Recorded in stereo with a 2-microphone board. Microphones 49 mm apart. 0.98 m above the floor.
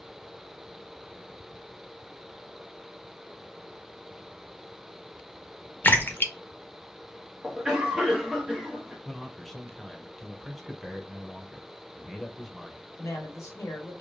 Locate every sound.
5.8 s a splash: 40° left (ahead or behind), 0.5 m
7.4 s a cough: 10° right (ahead or behind), 0.9 m
9.1 s a man speaking: 5° left (ahead or behind), 0.6 m
13.0 s a man speaking: 80° left, 1.2 m